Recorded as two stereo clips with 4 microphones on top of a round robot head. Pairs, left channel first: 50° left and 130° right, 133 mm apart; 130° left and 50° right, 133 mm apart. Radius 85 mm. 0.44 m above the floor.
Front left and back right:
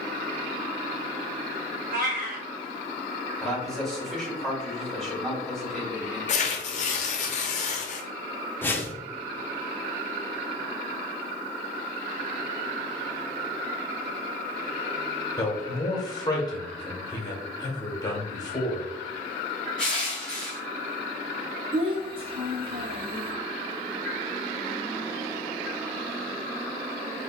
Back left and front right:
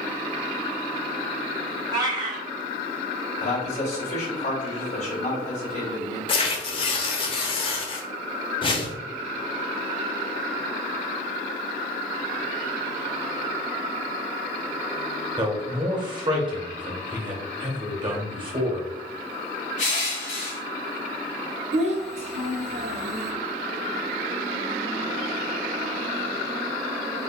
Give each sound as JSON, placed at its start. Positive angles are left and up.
{"t": 1.9, "sound": "a cat meowing", "azimuth_deg": -110, "distance_m": 1.0}
{"t": 3.4, "sound": "a man speaking", "azimuth_deg": 135, "distance_m": 1.8}
{"t": 6.3, "sound": "tearing paper", "azimuth_deg": 80, "distance_m": 0.6}
{"t": 8.6, "sound": "a whoosh", "azimuth_deg": 115, "distance_m": 0.7}
{"t": 15.4, "sound": "a man speaking", "azimuth_deg": -5, "distance_m": 1.1}
{"t": 19.8, "sound": "crushing", "azimuth_deg": 130, "distance_m": 1.4}
{"t": 21.7, "sound": "a child speaking", "azimuth_deg": -85, "distance_m": 0.9}